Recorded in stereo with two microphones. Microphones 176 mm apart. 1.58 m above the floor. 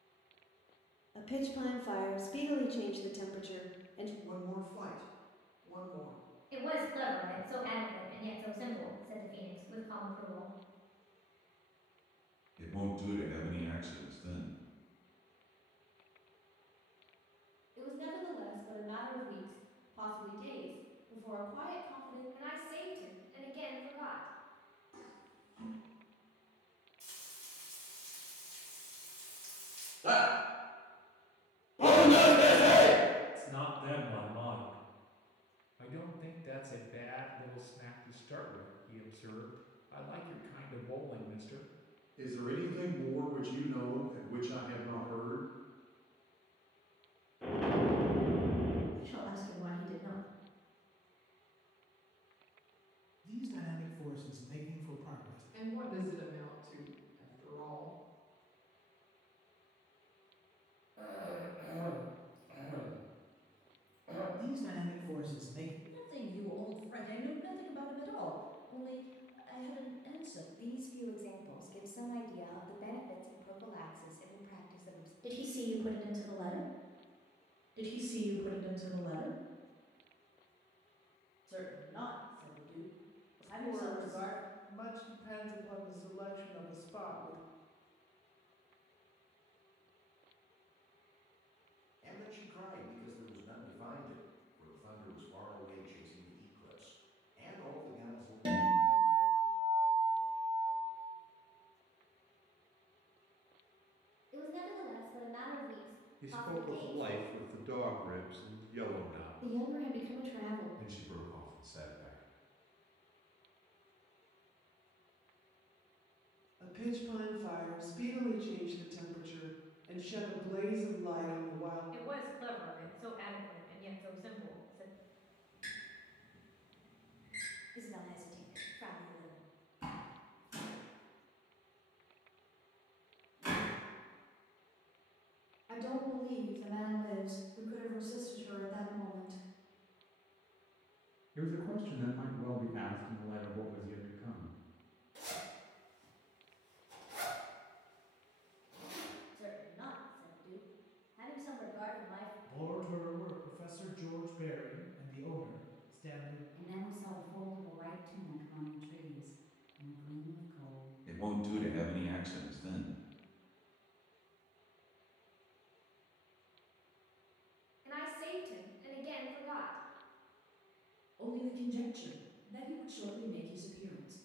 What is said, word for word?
A pitch pine fire speedily changed the temperature, and one more flight. One more. It was clever, right? So adequate, and yet so simple, said the Phoenix, with calm approval. It won't do to have any accidents then. It was nevertheless but a matter of weeks, possibly days, before a quiet confidence, and I saved him, and again forgot. Ah! It's not them on mine. I don't think that's a bad little snack to start with, he observed. I like your kind of bowling, mister. Is there anything more which you know and which I have not heard? I shall ask him why he did not. These dynamic forces making for progress. And what does it amount to, after all? These dynamic forces make... Nothing, you old friend. I know nothing about him at all. Only, I had an answer. These few examples give some idea of the benefits of prophylaxis in the practice of... Did he see you put it into the letter? Did he see you put it into the letter? Certainly not, said the Duke. I have some regard. Much depends upon the selection of a spot with... And then she cried because there was none to find it, for the thunder was far away chasing the eclipse, and all the gals... It was nevertheless but a matter of weeks. He spoke of life with the dog ribs and yellow now. The younger had become a traveler. Then she broke off and sat back. A pitch pine fire speedily changed the temperature and shed a blaze of light on the wild. It was clever and so adequate and yet so simple, said Isabel hesitated, frowning a little. I don't believe the man lives who could have resisted her at that moment. It was a question that might well be asked in the light of what was yet to come. Certainly not, said the Duke. Having some regard for life. Aboard her were Professor George Barry and the owner, Stanley. And then we saw the foldable right tunic among the trees and the gleam of coal. It won't do to have any accidents then. And I saved him, and again forgot. Only the conjecture that he would shortly make his appearance.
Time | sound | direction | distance
1.1 | a woman speaking | 35° left (ahead or behind) | 0.5 m
4.2 | a woman speaking | 65° right (ahead or behind) | 1.8 m
6.5 | a woman speaking | 60° right (ahead or behind) | 1.3 m
12.6 | a man speaking | 15° right (ahead or behind) | 1.4 m
17.8 | a woman speaking | 40° right (ahead or behind) | 1.0 m
22.4 | a woman speaking | 30° right (ahead or behind) | 1.1 m
24.9 | a toilet flushing | 45° right (ahead or behind) | 1.8 m
27.0 | frying | 35° right (ahead or behind) | 2.0 m
30.0 | a shout | 40° right (ahead or behind) | 0.9 m
31.8 | a shout | 35° left (ahead or behind) | 0.5 m
33.4 | a man speaking | 65° right (ahead or behind) | 1.2 m
35.8 | a man speaking | 80° left | 0.7 m
42.2 | a man speaking | 55° right (ahead or behind) | 0.9 m
47.4 | an explosion | centre (ahead or behind) | 0.5 m
48.9 | a woman speaking | 20° right (ahead or behind) | 1.5 m
53.2 | a man speaking | 20° right (ahead or behind) | 1.0 m
55.5 | a woman speaking | 45° right (ahead or behind) | 1.7 m
61.0 | a cough | 50° right (ahead or behind) | 1.2 m
64.4 | a man speaking | 5° right (ahead or behind) | 0.6 m
65.8 | a woman speaking | 85° left | 0.7 m
70.5 | a woman speaking | 55° left (ahead or behind) | 0.5 m
75.2 | a woman speaking | 20° right (ahead or behind) | 0.9 m
77.8 | a woman speaking | 65° right (ahead or behind) | 1.0 m
81.5 | a woman speaking | centre (ahead or behind) | 0.9 m
83.4 | a woman speaking | 15° left (ahead or behind) | 0.6 m
92.0 | a man speaking | 35° right (ahead or behind) | 1.9 m
98.5 | a guitar | 25° right (ahead or behind) | 0.7 m
104.3 | a woman speaking | 45° right (ahead or behind) | 0.6 m
106.2 | a man speaking | 80° right | 0.5 m
109.4 | a woman speaking | 35° right (ahead or behind) | 0.9 m
110.8 | a man speaking | 20° right (ahead or behind) | 1.0 m
116.6 | a woman speaking | 30° right (ahead or behind) | 2.0 m
121.9 | a woman speaking | 5° right (ahead or behind) | 0.9 m
124.9 | a squeak | 45° right (ahead or behind) | 1.1 m
127.8 | a woman speaking | 5° right (ahead or behind) | 1.0 m
129.8 | a door slam | 20° right (ahead or behind) | 1.4 m
135.7 | a woman speaking | 30° right (ahead or behind) | 1.1 m
141.3 | a man speaking | 30° right (ahead or behind) | 1.1 m
145.2 | a zipper | 80° right | 0.8 m
149.3 | a woman speaking | 20° right (ahead or behind) | 1.8 m
152.5 | a man speaking | 50° left (ahead or behind) | 0.9 m
156.6 | a woman speaking | 75° right (ahead or behind) | 1.5 m
161.1 | a man speaking | 5° left (ahead or behind) | 0.8 m
167.8 | a woman speaking | 60° right (ahead or behind) | 0.9 m
171.2 | a woman speaking | 75° right (ahead or behind) | 1.1 m